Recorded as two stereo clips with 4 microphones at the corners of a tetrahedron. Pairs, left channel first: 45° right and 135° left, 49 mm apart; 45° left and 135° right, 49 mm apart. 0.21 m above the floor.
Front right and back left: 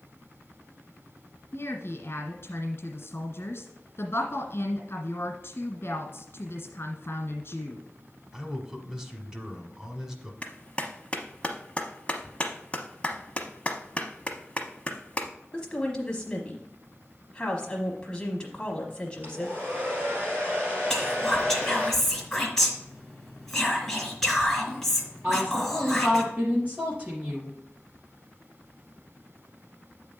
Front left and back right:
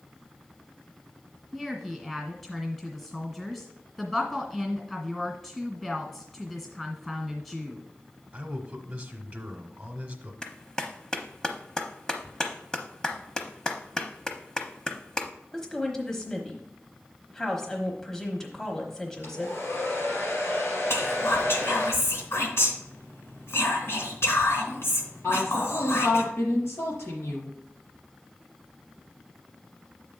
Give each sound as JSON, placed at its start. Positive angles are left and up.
{"t": 1.5, "sound": "a woman speaking", "azimuth_deg": -45, "distance_m": 1.7}
{"t": 8.3, "sound": "a man speaking", "azimuth_deg": -160, "distance_m": 1.1}
{"t": 10.4, "sound": "a clap", "azimuth_deg": -15, "distance_m": 0.8}
{"t": 15.5, "sound": "a woman speaking", "azimuth_deg": -20, "distance_m": 1.0}
{"t": 19.2, "sound": "a hair dryer", "azimuth_deg": 80, "distance_m": 3.0}
{"t": 20.9, "sound": "whispering", "azimuth_deg": 40, "distance_m": 2.5}
{"t": 25.2, "sound": "a woman speaking", "azimuth_deg": 80, "distance_m": 4.5}